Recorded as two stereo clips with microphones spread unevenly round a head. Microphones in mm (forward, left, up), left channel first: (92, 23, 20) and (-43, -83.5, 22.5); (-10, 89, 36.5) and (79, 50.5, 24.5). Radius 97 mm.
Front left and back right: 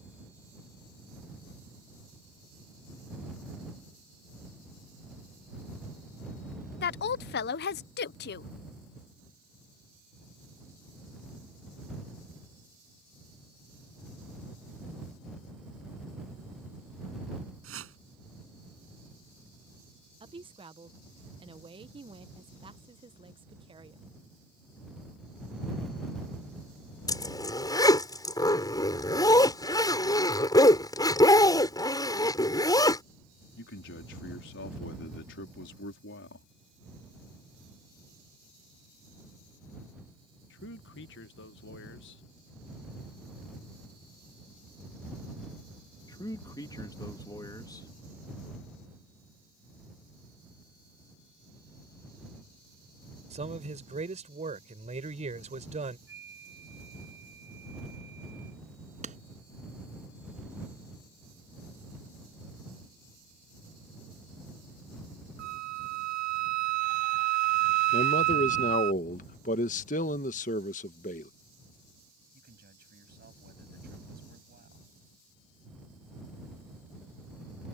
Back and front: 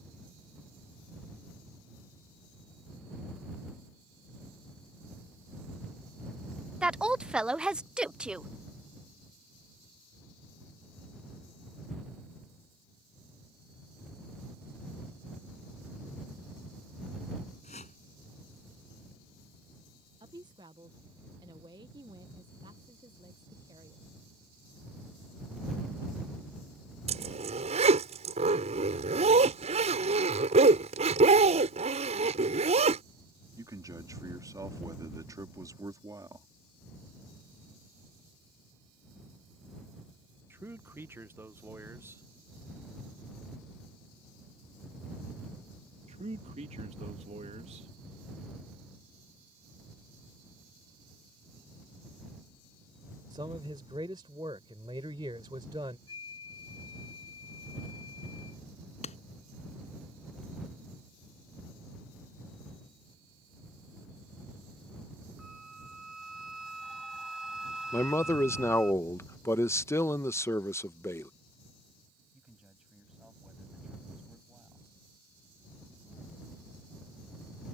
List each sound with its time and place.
6.8 s a woman speaking: 55° left
17.6 s a whoosh: 155° right
20.2 s a woman speaking: 80° right
27.1 s a zipper: 30° right
33.6 s a man speaking: 30° left
40.5 s a man speaking: 40° left
46.1 s a man speaking: 30° right
53.3 s a man speaking: 90° right
56.1 s a flute: 140° left
59.0 s a clap: 160° left
65.4 s a flute: 115° right
67.9 s a man speaking: 90° left
72.3 s a man speaking: 110° right